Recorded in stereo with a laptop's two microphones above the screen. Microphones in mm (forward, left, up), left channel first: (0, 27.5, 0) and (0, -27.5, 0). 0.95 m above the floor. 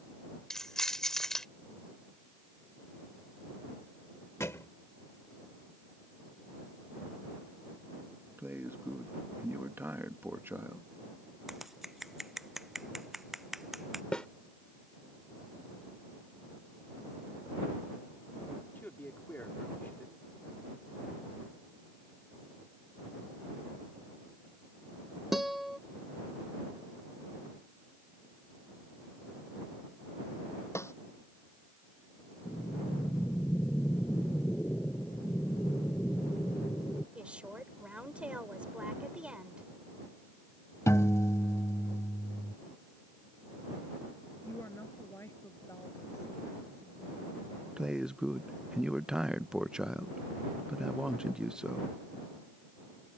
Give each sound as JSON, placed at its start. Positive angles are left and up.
{"t": 0.5, "sound": "keys jangling", "side_deg": 10}
{"t": 4.4, "sound": "a thud", "side_deg": 60}
{"t": 8.4, "sound": "a man speaking", "side_deg": -40}
{"t": 11.5, "sound": "scissors", "side_deg": -5}
{"t": 14.1, "sound": "a snare drum", "side_deg": 15}
{"t": 18.8, "sound": "a man speaking", "side_deg": 40}
{"t": 25.3, "sound": "a guitar", "side_deg": 0}
{"t": 30.8, "sound": "a snare drum", "side_deg": 55}
{"t": 32.5, "sound": "breathing", "side_deg": 25}
{"t": 37.1, "sound": "a woman speaking", "side_deg": -20}
{"t": 40.9, "sound": "a piano", "side_deg": 60}
{"t": 44.4, "sound": "a woman speaking", "side_deg": 55}
{"t": 47.8, "sound": "a man speaking", "side_deg": -15}